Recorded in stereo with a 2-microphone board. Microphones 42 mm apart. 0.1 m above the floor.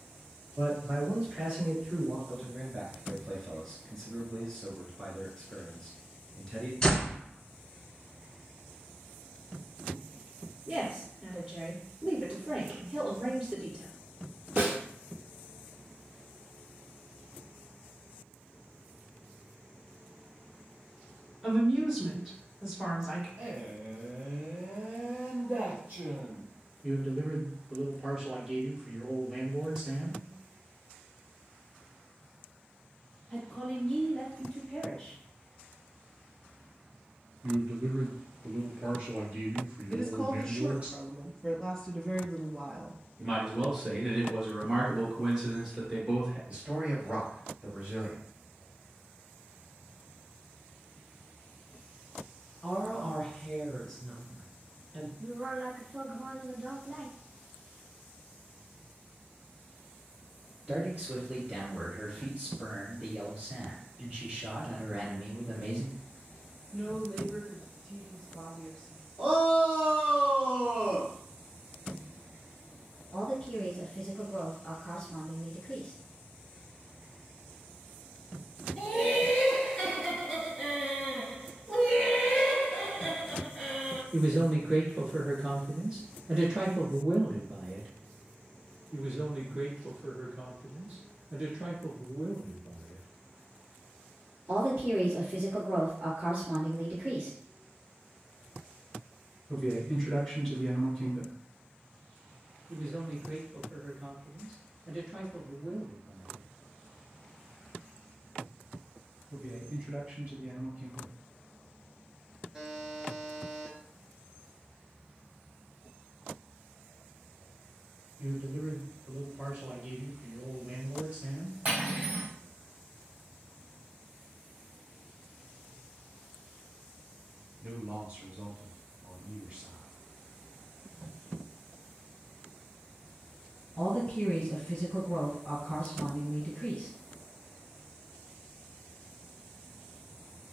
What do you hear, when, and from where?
0.6 s a man speaking: 35° right (ahead or behind), 1.9 m; by 2.2 s 10° right (ahead or behind), 1.8 m
2.3 s a man speaking: 10° left (ahead or behind), 1.1 m
6.8 s a door slam: 15° left (ahead or behind), 1.2 m
10.7 s a woman speaking: 25° right (ahead or behind), 1.9 m
14.6 s a snare drum: 50° right (ahead or behind), 1.0 m
21.4 s a woman speaking: 10° right (ahead or behind), 1.4 m
23.4 s a man speaking: 45° right (ahead or behind), 1.4 m
26.8 s a man speaking: 10° right (ahead or behind), 1.6 m
33.3 s a woman speaking: 15° left (ahead or behind), 1.2 m
37.4 s a man speaking: 35° right (ahead or behind), 1.4 m
39.9 s a woman speaking: 5° left (ahead or behind), 2.0 m
43.2 s a man speaking: 15° right (ahead or behind), 1.3 m
46.5 s a man speaking: 30° right (ahead or behind), 1.5 m
52.6 s a woman speaking: 15° left (ahead or behind), 1.1 m
55.2 s a woman speaking: 25° right (ahead or behind), 1.2 m
60.7 s a man speaking: 30° right (ahead or behind), 1.8 m
66.7 s a woman speaking: 5° left (ahead or behind), 1.2 m
69.2 s a shout: 30° right (ahead or behind), 1.9 m
73.1 s a woman speaking: 20° left (ahead or behind), 1.1 m
78.8 s laughter: 15° left (ahead or behind), 1.8 m
84.1 s a man speaking: 15° right (ahead or behind), 1.2 m
88.9 s a man speaking: 15° right (ahead or behind), 1.2 m
94.5 s a woman speaking: 30° right (ahead or behind), 1.7 m
99.5 s a man speaking: 10° left (ahead or behind), 1.4 m
102.7 s a man speaking: 20° right (ahead or behind), 1.1 m
109.3 s a man speaking: 20° right (ahead or behind), 1.6 m
112.5 s a buzzer: 15° right (ahead or behind), 0.9 m
118.2 s a man speaking: 40° right (ahead or behind), 1.6 m
121.7 s cutlery clinking: 35° right (ahead or behind), 1.9 m
127.6 s a man speaking: 25° right (ahead or behind), 1.5 m
133.8 s a woman speaking: 25° left (ahead or behind), 1.5 m